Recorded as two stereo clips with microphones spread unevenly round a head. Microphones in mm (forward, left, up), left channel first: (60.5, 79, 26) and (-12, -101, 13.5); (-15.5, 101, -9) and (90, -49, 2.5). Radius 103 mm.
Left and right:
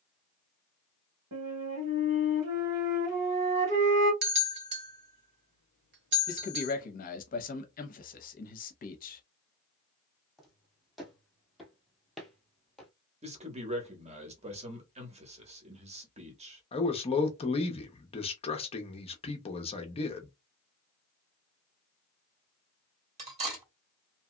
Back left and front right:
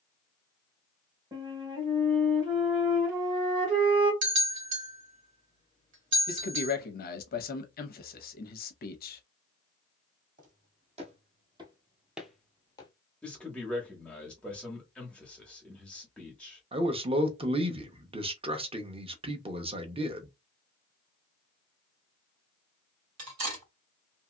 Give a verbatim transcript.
This could be recognized by some emphasis in his speech. This could be recognized by some emphasis in his speech. I was loath to leave him, distrusting these people as I did.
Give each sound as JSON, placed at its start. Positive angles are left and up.
{"t": 1.3, "sound": "a flute", "azimuth_deg": -125, "distance_m": 1.5}
{"t": 4.2, "sound": "a bell", "azimuth_deg": -80, "distance_m": 1.6}
{"t": 6.3, "sound": "a man speaking", "azimuth_deg": 110, "distance_m": 0.8}
{"t": 10.4, "sound": "footsteps", "azimuth_deg": -20, "distance_m": 1.7}
{"t": 13.2, "sound": "a man speaking", "azimuth_deg": -155, "distance_m": 1.1}
{"t": 16.7, "sound": "a man speaking", "azimuth_deg": 5, "distance_m": 0.9}
{"t": 23.2, "sound": "cutlery clinking", "azimuth_deg": -55, "distance_m": 2.0}